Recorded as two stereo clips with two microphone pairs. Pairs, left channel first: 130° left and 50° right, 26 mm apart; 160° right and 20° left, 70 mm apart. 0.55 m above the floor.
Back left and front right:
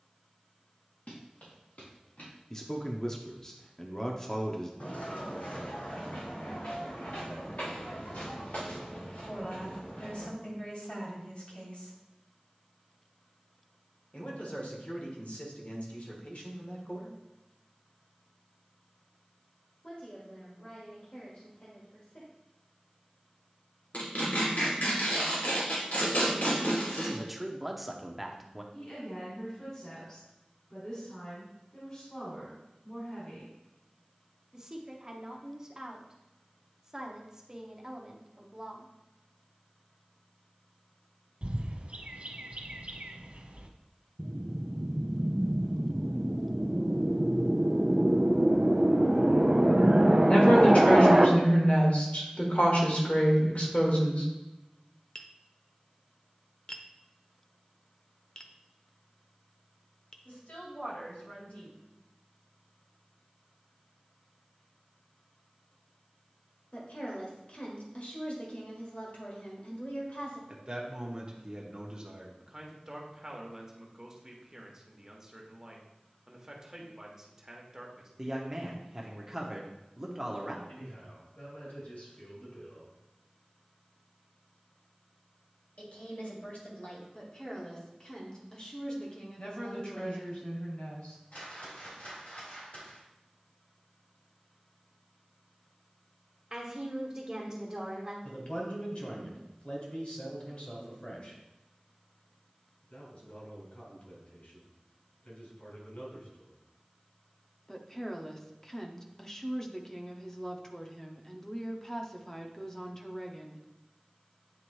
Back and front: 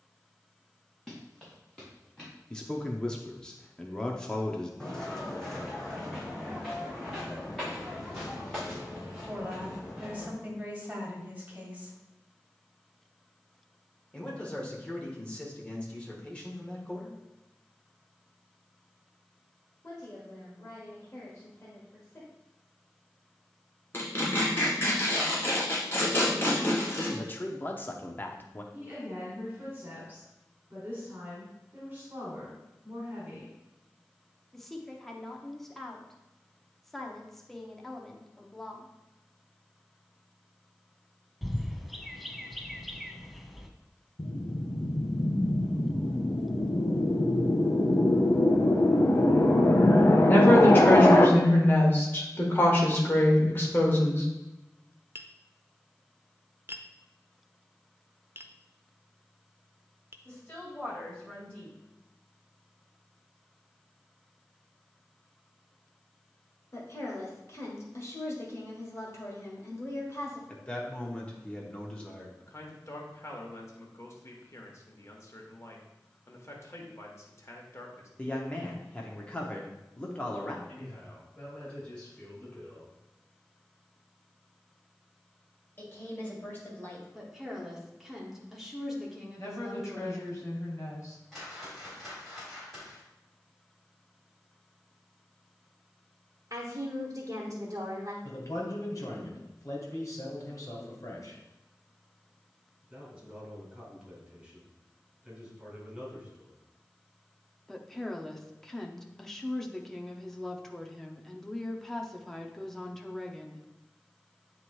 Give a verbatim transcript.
He spoke in whispers, and Rod followed his... Poor lad. There is something very sad in his case. In what does our security consist against usurpation from that quarter? Plenty of them ride in a carriage intended for six. This is a true blood-sucking bat. What? He again heard footsteps, but this time they were slower, more heavy. The secret had not oozed out, silence being an element of law. Never the treasures in her nest the cautious grave exposes. The still waters run deep. But Perillus, Kent, assures the king of his love toward him, and Lear passes. At that moment he had no desire. A kind of dark pallor lends him a ghostly appearance in the uncertain light, an effect heightened by the satanic darkness. The young man, having recovered, looked all around. Anyhow, that letter just filled the pillow. It came as a burst of light. But Perillus, Kent, assures the king of Never his love toward him. Never the treasures in her nest. As he moved again to the door and left... With a plunging enjoyment, Fledgeby settled himself afresh. That was not on a cotton plantation, and is part of another story. But Perillus, Kent, assures the king of his love toward him, and Lear, pacified, goes on to Regan.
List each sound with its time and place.
1.1 s running footsteps: 120° left, 2.5 m
2.5 s a man speaking: 130° left, 0.6 m
4.8 s footsteps: 120° left, 1.1 m; by 10.3 s 115° left, 4 m
9.3 s a woman speaking: 90° left, 2 m
14.1 s a man speaking: 130° left, 1.5 m
19.8 s a woman speaking: 150° left, 1.5 m
23.9 s tearing paper: 140° left, 2.5 m
27.0 s a man speaking: 130° right, 0.6 m
28.7 s a woman speaking: 75° left, 2 m
34.5 s a woman speaking: 70° right, 0.8 m
41.4 s a bird: 60° right, 0.5 m
44.2 s a whoosh: 115° right, 0.6 m
50.3 s a woman speaking: 145° left, 1.6 m
55.1 s tapping: 70° left, 0.5 m
60.2 s a woman speaking: 130° left, 3 m
66.7 s a woman speaking: 155° left, 1.5 m
70.5 s a man speaking: 95° right, 1.0 m
72.4 s a man speaking: 120° right, 1.2 m
78.2 s a man speaking: 100° right, 0.8 m
80.7 s a man speaking: 125° left, 2.5 m
85.8 s a woman speaking: 140° left, 2 m
87.1 s a woman speaking: 100° left, 1.4 m
89.4 s a woman speaking: 155° left, 2.5 m
91.3 s a whoosh: 115° left, 3 m
96.5 s a woman speaking: 20° left, 1.3 m
98.2 s a man speaking: 170° left, 1.8 m
102.8 s a man speaking: 100° left, 3 m
107.7 s a woman speaking: 115° left, 0.6 m